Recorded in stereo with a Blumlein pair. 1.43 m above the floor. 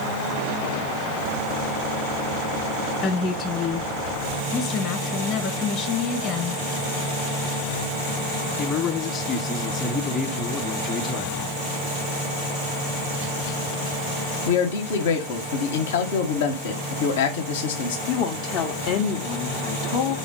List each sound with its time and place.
3.0 s a woman speaking: 25° left, 1.3 m
4.5 s a woman speaking: 30° left, 1.5 m
8.6 s a man speaking: 20° left, 1.3 m
14.5 s a man speaking: 60° left, 1.4 m
18.1 s a woman speaking: 40° left, 1.0 m